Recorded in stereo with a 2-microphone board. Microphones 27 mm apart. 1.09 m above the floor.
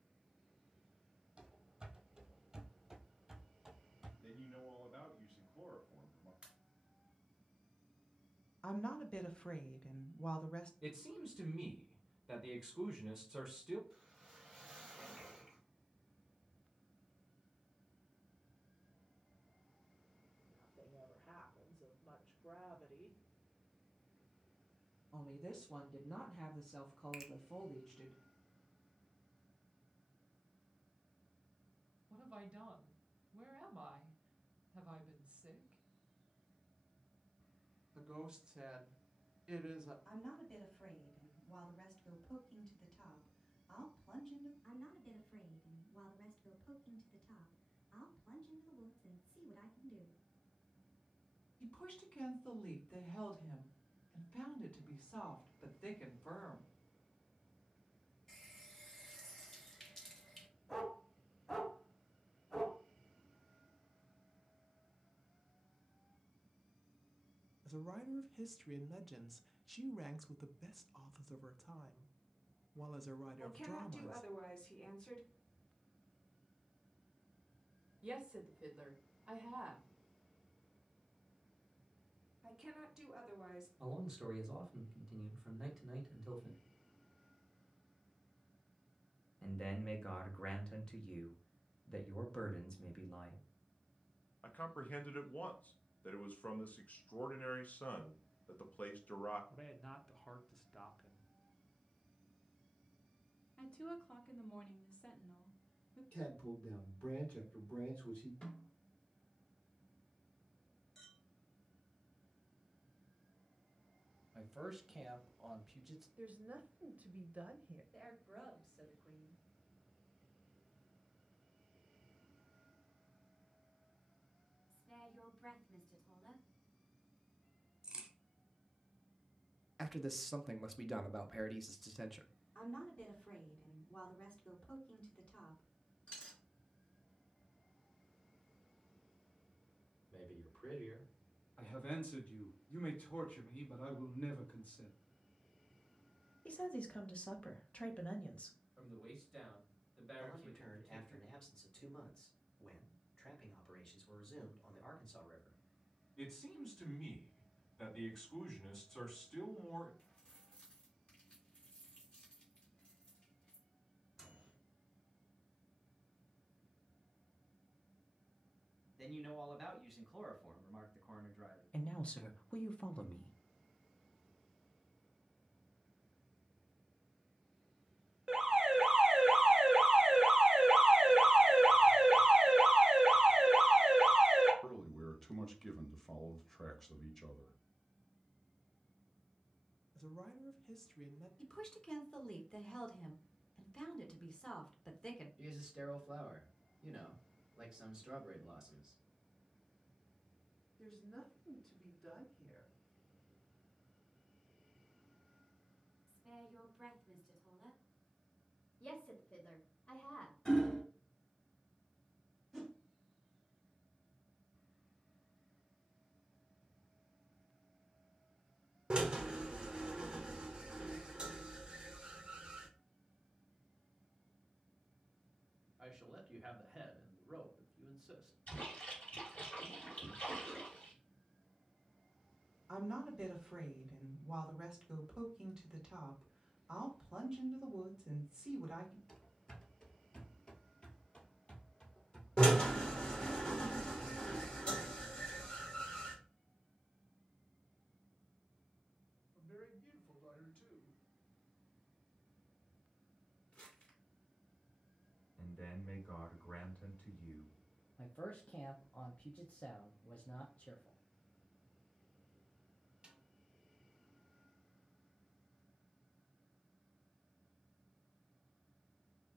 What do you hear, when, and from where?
1.4 s running footsteps: 25° right (ahead or behind), 1.4 m; by 4.1 s 5° left (ahead or behind), 1.4 m
4.2 s a man speaking: 10° left (ahead or behind), 1.4 m
6.4 s a pop: 35° right (ahead or behind), 2 m
8.6 s a woman speaking: 40° left (ahead or behind), 0.6 m
10.8 s a man speaking: 10° left (ahead or behind), 0.8 m
13.9 s a whoosh: centre (ahead or behind), 2 m
20.5 s a woman speaking: 20° left (ahead or behind), 2.5 m
25.1 s a woman speaking: 15° left (ahead or behind), 0.6 m
27.1 s a finger snap: centre (ahead or behind), 0.6 m
32.1 s a woman speaking: 45° right (ahead or behind), 0.9 m
38.0 s a woman speaking: 25° right (ahead or behind), 0.8 m
40.0 s a woman speaking: 20° left (ahead or behind), 3 m
44.6 s a woman speaking: 50° left (ahead or behind), 3 m
51.6 s a woman speaking: 60° left (ahead or behind), 2.5 m
58.3 s a running tap: 15° left (ahead or behind), 0.9 m
60.7 s a dog barking: 10° left (ahead or behind), 1.4 m
67.7 s a woman speaking: 5° left (ahead or behind), 0.5 m
73.4 s a woman speaking: 35° left (ahead or behind), 1.2 m
78.0 s a woman speaking: 30° right (ahead or behind), 1.3 m
82.4 s a woman speaking: 10° right (ahead or behind), 1.2 m
83.8 s a man speaking: 10° right (ahead or behind), 1.4 m
89.4 s a man speaking: 35° left (ahead or behind), 0.9 m
94.4 s a man speaking: 70° left (ahead or behind), 0.7 m
99.5 s a man speaking: 15° left (ahead or behind), 0.6 m
103.6 s a woman speaking: 40° left (ahead or behind), 0.9 m
106.1 s a man speaking: 50° left (ahead or behind), 2.5 m
108.4 s a snare drum: 50° left (ahead or behind), 2.5 m
111.0 s a clink: 15° left (ahead or behind), 2.0 m
114.3 s a man speaking: 10° right (ahead or behind), 0.8 m
116.2 s a woman speaking: 65° right (ahead or behind), 0.6 m
117.9 s a woman speaking: centre (ahead or behind), 2.5 m
124.7 s a woman speaking: 20° left (ahead or behind), 3 m
127.8 s a crack: 30° right (ahead or behind), 0.9 m
129.8 s a man speaking: 5° left (ahead or behind), 0.5 m
132.6 s a woman speaking: 50° left (ahead or behind), 2.5 m
136.1 s a dropped coin: 55° left (ahead or behind), 3 m
140.1 s a man speaking: 50° left (ahead or behind), 2.5 m
141.6 s a man speaking: 70° left (ahead or behind), 1.3 m
146.4 s a woman speaking: 50° left (ahead or behind), 0.8 m
148.8 s a man speaking: 15° left (ahead or behind), 1.9 m
150.2 s a man speaking: 30° left (ahead or behind), 2.0 m
156.2 s a man speaking: 30° left (ahead or behind), 2.5 m
160.0 s keys jangling: 45° left (ahead or behind), 1.5 m
164.2 s a microwave: centre (ahead or behind), 2.5 m
169.0 s a man speaking: 5° right (ahead or behind), 1.0 m
171.7 s a man speaking: 45° left (ahead or behind), 0.5 m
178.3 s an alarm: 20° right (ahead or behind), 0.8 m
184.6 s a man speaking: 10° left (ahead or behind), 0.9 m
189.9 s a woman speaking: 15° left (ahead or behind), 0.7 m
191.4 s a woman speaking: 25° left (ahead or behind), 0.9 m
195.4 s a man speaking: 15° right (ahead or behind), 1.6 m
200.8 s a woman speaking: 20° left (ahead or behind), 2 m
206.1 s a woman speaking: 5° right (ahead or behind), 2.5 m
208.8 s a woman speaking: 45° left (ahead or behind), 1.5 m
210.4 s hammering: 30° left (ahead or behind), 2.5 m
212.5 s a whoosh: 5° left (ahead or behind), 1.2 m
218.9 s a drill: 30° right (ahead or behind), 0.9 m
225.8 s a man speaking: 10° right (ahead or behind), 1.1 m
228.5 s a splash: 55° left (ahead or behind), 2.5 m
232.7 s a woman speaking: 15° right (ahead or behind), 1.6 m
239.1 s running footsteps: 20° left (ahead or behind), 1.2 m; by 243.2 s 35° left (ahead or behind), 2.5 m
242.4 s a drill: 40° left (ahead or behind), 1.7 m
249.3 s a man speaking: 55° left (ahead or behind), 2.5 m
253.5 s crumpling: 50° left (ahead or behind), 2.5 m
255.4 s a man speaking: 80° left, 1.4 m
258.0 s a man speaking: 65° left (ahead or behind), 0.5 m
263.0 s a snare drum: 30° right (ahead or behind), 1.7 m